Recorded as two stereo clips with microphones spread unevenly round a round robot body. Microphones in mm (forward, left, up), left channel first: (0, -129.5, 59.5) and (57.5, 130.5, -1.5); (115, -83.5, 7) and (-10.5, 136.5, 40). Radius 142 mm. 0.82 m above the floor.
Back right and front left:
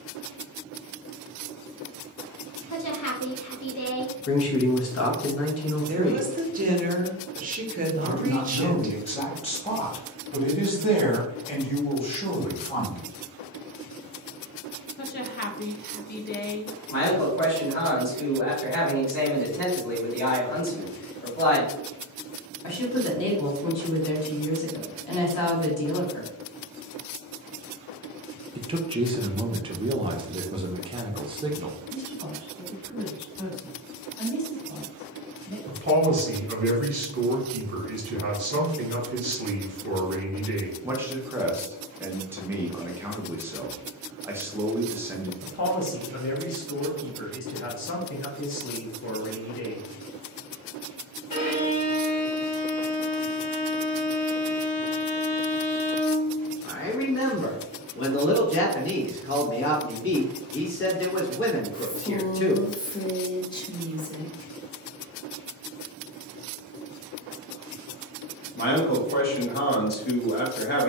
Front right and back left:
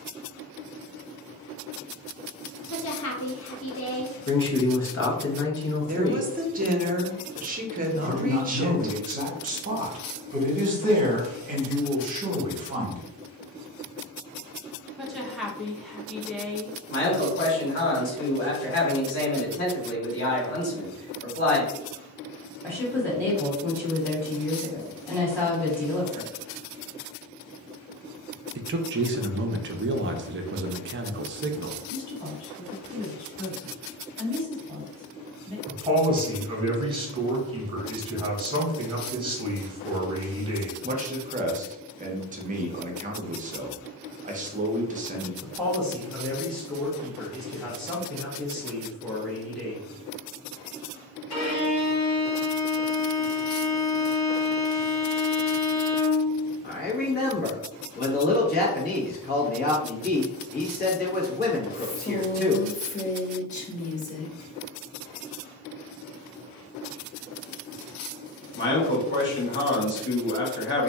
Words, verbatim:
Such a happy, happy day. Spring shooting was stopped in nineteen oh three. There was the dinner. She could not reach not know the exact spot, but it is there, and you will surely find it. Such a happy, happy day. My uncle questioned Hans, who, after having examined attentively with the eye of Huntsman, replied, I shipped with at Naples when she was there two years ago, and I saw a good deal of her. It took Jason a moment to realize that it was a mechanical signal. Mister Bosch was a courageous person, and Missus Bosch. The policy of every storekeeper is to have something up his sleeve for a rainy day. Much depressed, and to me unaccountably so, I slowly descended. The policy of every storekeeper is to have something up his sleeve for a rainy day. I remember when the little Japanese called me out me beat, he said there was women crooks here too. Fridge music. My uncle questioned Hans, who, after having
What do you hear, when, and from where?
2.7 s a woman speaking: 80° right, 1.3 m
4.3 s a man speaking: 65° right, 1.0 m
5.9 s a woman speaking: 70° left, 0.8 m
8.0 s a woman speaking: 175° right, 0.9 m
14.9 s a woman speaking: 135° right, 0.6 m
16.9 s a man speaking: 40° right, 1.7 m
22.6 s a woman speaking: 140° right, 1.2 m
28.6 s a man speaking: 110° left, 0.5 m
31.9 s a woman speaking: 80° right, 1.7 m
35.7 s a man speaking: 50° left, 1.2 m
40.8 s a man speaking: 100° left, 0.7 m
45.4 s a man speaking: 140° right, 0.7 m
51.3 s a violin: 85° right, 1.7 m
56.6 s a man speaking: 65° right, 1.2 m
61.7 s a woman speaking: 20° right, 1.2 m
68.5 s a man speaking: 45° right, 1.1 m